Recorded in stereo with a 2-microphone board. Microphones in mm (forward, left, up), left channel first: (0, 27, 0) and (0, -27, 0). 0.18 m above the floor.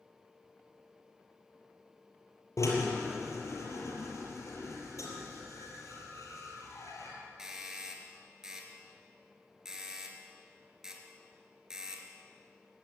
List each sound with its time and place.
2.6 s a drill: 75° left (ahead or behind), 5 m
7.4 s a doorbell: 10° right (ahead or behind), 3 m